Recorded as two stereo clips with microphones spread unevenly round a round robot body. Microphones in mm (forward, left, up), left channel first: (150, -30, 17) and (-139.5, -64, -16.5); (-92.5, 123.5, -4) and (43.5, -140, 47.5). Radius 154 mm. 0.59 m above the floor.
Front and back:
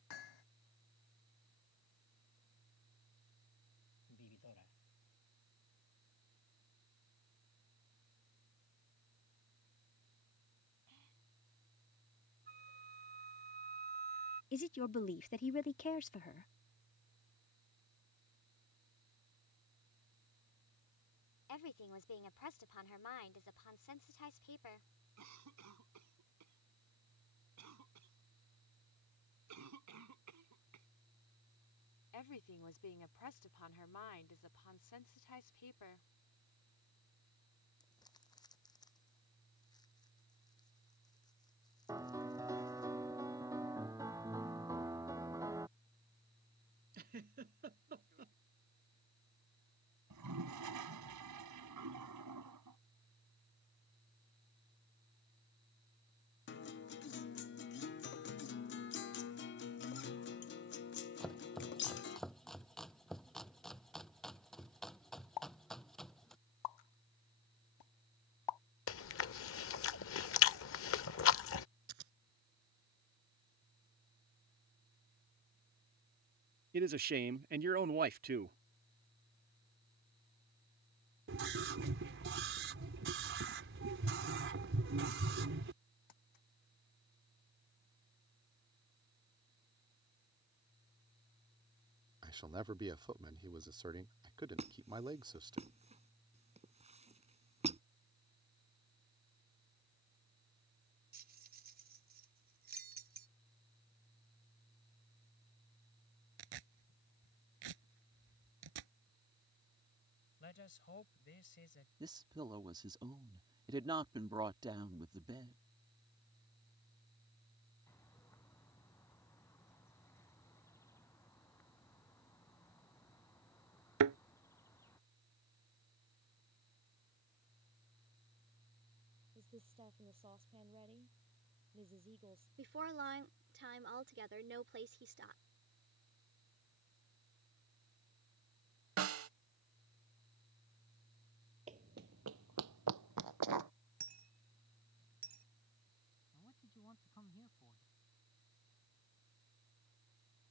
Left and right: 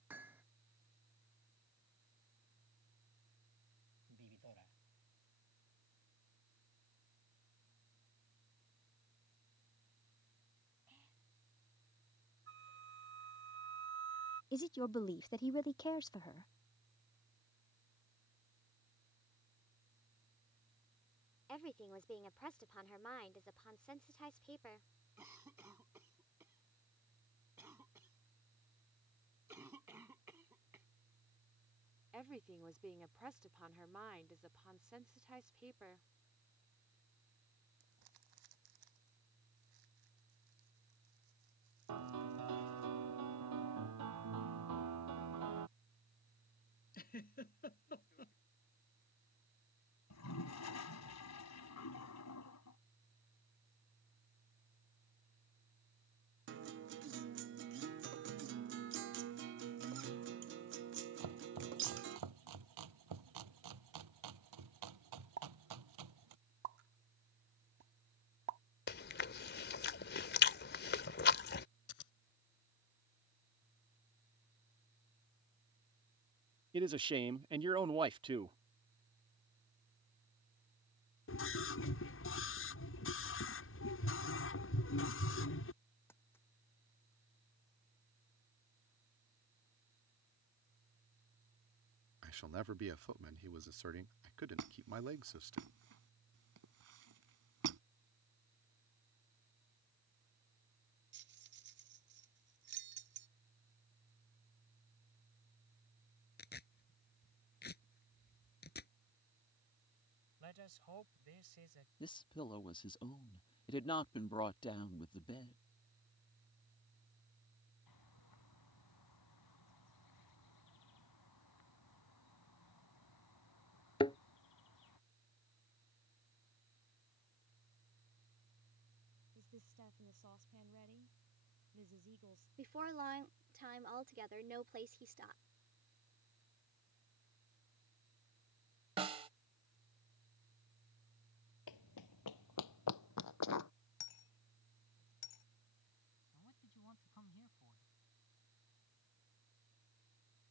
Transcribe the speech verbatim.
Vividora. Is it your belief that he really cares for her? Everything was being impressed upon her mind as upon sensitized paper. Everything was being impressed upon her mind as upon sensitized paper. It is a shame, and your own wife, too. I shall never be a footman, he was asserting. I couldn't keep my legs so still. Let us hope this is a... This pillow was his own. It had not been brought down with the bed. Is this stuff in the saucepan ready? Missus Eagles. Before a long time altogether, no place he stopped. What did you want to come here for?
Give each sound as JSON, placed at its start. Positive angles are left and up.
{"t": 0.1, "sound": "hammering", "azimuth_deg": 20}
{"t": 4.1, "sound": "a man speaking", "azimuth_deg": -30}
{"t": 10.9, "sound": "whispering", "azimuth_deg": -145}
{"t": 12.5, "sound": "a flute", "azimuth_deg": -115}
{"t": 14.5, "sound": "a woman speaking", "azimuth_deg": 65}
{"t": 21.5, "sound": "a woman speaking", "azimuth_deg": 35}
{"t": 25.2, "sound": "a cough", "azimuth_deg": -145}
{"t": 32.1, "sound": "a woman speaking", "azimuth_deg": 30}
{"t": 37.8, "sound": "crumpling", "azimuth_deg": -70}
{"t": 41.9, "sound": "a piano", "azimuth_deg": -95}
{"t": 46.9, "sound": "a giggle", "azimuth_deg": 150}
{"t": 50.1, "sound": "a toilet flushing", "azimuth_deg": 150}
{"t": 56.5, "sound": "a guitar", "azimuth_deg": -25}
{"t": 61.2, "sound": "chopping", "azimuth_deg": -80}
{"t": 65.4, "sound": "a pop", "azimuth_deg": -5}
{"t": 68.9, "sound": "chewing", "azimuth_deg": 60}
{"t": 71.9, "sound": "scissors", "azimuth_deg": 145}
{"t": 76.7, "sound": "a man speaking", "azimuth_deg": -140}
{"t": 81.3, "sound": "a scream", "azimuth_deg": 145}
{"t": 86.1, "sound": "crumpling", "azimuth_deg": 35}
{"t": 92.2, "sound": "a man speaking", "azimuth_deg": -105}
{"t": 94.6, "sound": "a squeak", "azimuth_deg": -105}
{"t": 101.1, "sound": "keys jangling", "azimuth_deg": -120}
{"t": 106.4, "sound": "tearing paper", "azimuth_deg": 175}
{"t": 110.4, "sound": "a man speaking", "azimuth_deg": -45}
{"t": 112.0, "sound": "a woman speaking", "azimuth_deg": 140}
{"t": 117.9, "sound": "a bird", "azimuth_deg": 90}
{"t": 124.0, "sound": "a thud", "azimuth_deg": -165}
{"t": 129.3, "sound": "a woman speaking", "azimuth_deg": -100}
{"t": 132.6, "sound": "a woman speaking", "azimuth_deg": -130}
{"t": 139.0, "sound": "a snare drum", "azimuth_deg": -130}
{"t": 141.7, "sound": "running footsteps", "azimuth_deg": 120}
{"t": 144.0, "sound": "a dropped coin", "azimuth_deg": 120}
{"t": 146.3, "sound": "a man speaking", "azimuth_deg": 85}